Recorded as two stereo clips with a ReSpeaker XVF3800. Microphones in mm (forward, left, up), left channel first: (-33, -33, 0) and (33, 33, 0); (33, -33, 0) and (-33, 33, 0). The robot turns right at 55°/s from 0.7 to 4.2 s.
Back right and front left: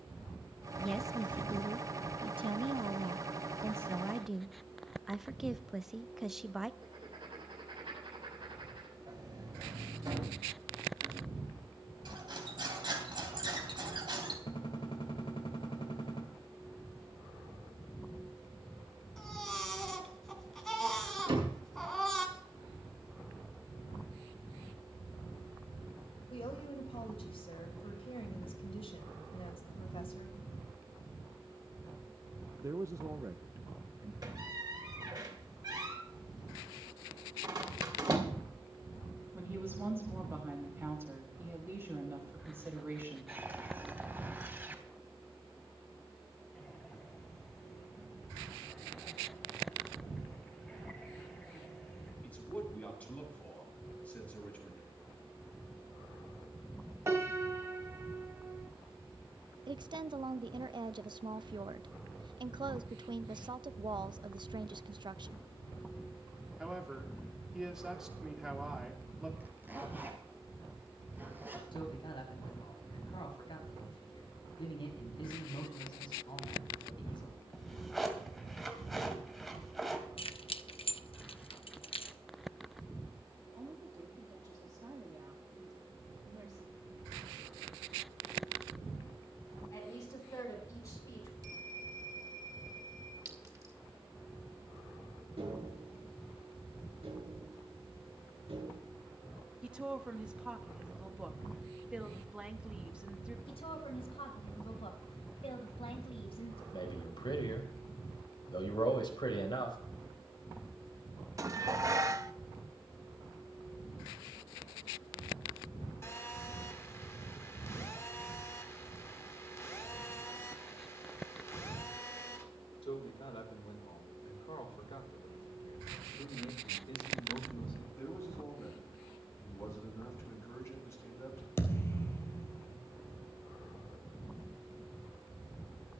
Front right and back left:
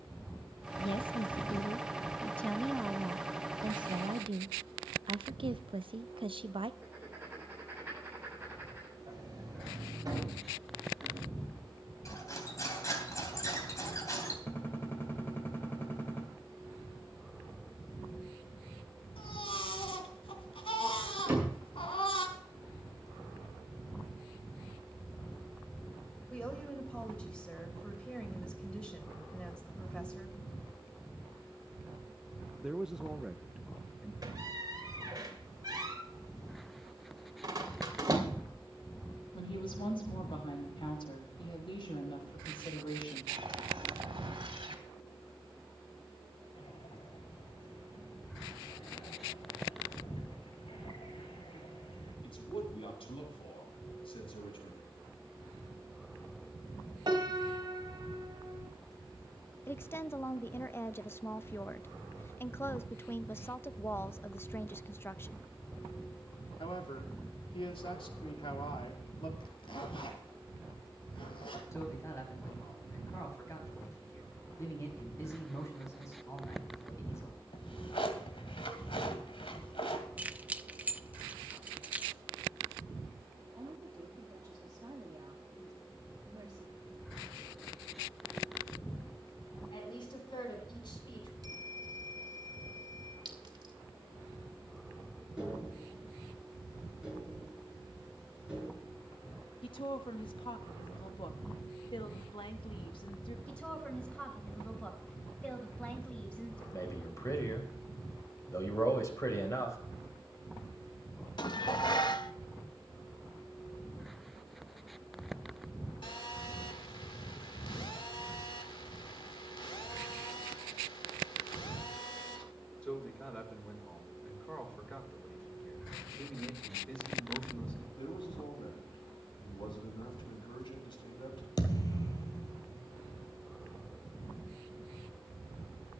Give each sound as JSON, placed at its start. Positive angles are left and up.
{"t": 0.8, "sound": "a woman speaking", "azimuth_deg": -60, "distance_m": 0.6}
{"t": 6.8, "sound": "writing", "azimuth_deg": 65, "distance_m": 8.5}
{"t": 9.1, "sound": "a sliding door", "azimuth_deg": 85, "distance_m": 5.0}
{"t": 12.1, "sound": "cutlery clinking", "azimuth_deg": 10, "distance_m": 3.5}
{"t": 14.5, "sound": "a gunshot", "azimuth_deg": -110, "distance_m": 2.0}
{"t": 19.2, "sound": "a baby crying", "azimuth_deg": -50, "distance_m": 3.0}
{"t": 21.3, "sound": "a door slam", "azimuth_deg": 65, "distance_m": 6.5}
{"t": 26.3, "sound": "a woman speaking", "azimuth_deg": -125, "distance_m": 4.0}
{"t": 32.6, "sound": "a man speaking", "azimuth_deg": 60, "distance_m": 0.6}
{"t": 34.2, "sound": "a squeak", "azimuth_deg": 90, "distance_m": 3.0}
{"t": 39.3, "sound": "a woman speaking", "azimuth_deg": -20, "distance_m": 5.5}
{"t": 43.3, "sound": "a whoosh", "azimuth_deg": 110, "distance_m": 3.0}
{"t": 46.5, "sound": "breathing", "azimuth_deg": -55, "distance_m": 6.5}
{"t": 52.2, "sound": "a man speaking", "azimuth_deg": -60, "distance_m": 6.0}
{"t": 57.1, "sound": "a piano", "azimuth_deg": 100, "distance_m": 1.7}
{"t": 59.7, "sound": "a woman speaking", "azimuth_deg": 15, "distance_m": 0.5}
{"t": 66.6, "sound": "a man speaking", "azimuth_deg": -40, "distance_m": 3.0}
{"t": 69.4, "sound": "a zipper", "azimuth_deg": -25, "distance_m": 4.0}
{"t": 71.7, "sound": "a man speaking", "azimuth_deg": -100, "distance_m": 6.5}
{"t": 77.5, "sound": "a drawer", "azimuth_deg": -45, "distance_m": 2.5}
{"t": 80.2, "sound": "keys jangling", "azimuth_deg": -155, "distance_m": 0.6}
{"t": 83.5, "sound": "a woman speaking", "azimuth_deg": 90, "distance_m": 1.9}
{"t": 89.7, "sound": "a woman speaking", "azimuth_deg": -80, "distance_m": 8.5}
{"t": 91.4, "sound": "a bell", "azimuth_deg": 90, "distance_m": 3.0}
{"t": 93.2, "sound": "a clink", "azimuth_deg": 100, "distance_m": 2.5}
{"t": 95.4, "sound": "tapping", "azimuth_deg": 55, "distance_m": 8.5}
{"t": 99.6, "sound": "a woman speaking", "azimuth_deg": -35, "distance_m": 1.7}
{"t": 103.5, "sound": "a woman speaking", "azimuth_deg": -125, "distance_m": 4.0}
{"t": 106.7, "sound": "a man speaking", "azimuth_deg": -100, "distance_m": 4.0}
{"t": 111.4, "sound": "dishes clattering", "azimuth_deg": -10, "distance_m": 0.7}
{"t": 116.0, "sound": "a phone buzzing", "azimuth_deg": -75, "distance_m": 2.0}
{"t": 122.8, "sound": "a man speaking", "azimuth_deg": -125, "distance_m": 4.0}
{"t": 127.9, "sound": "a man speaking", "azimuth_deg": -75, "distance_m": 5.5}
{"t": 131.6, "sound": "a thud", "azimuth_deg": -75, "distance_m": 1.5}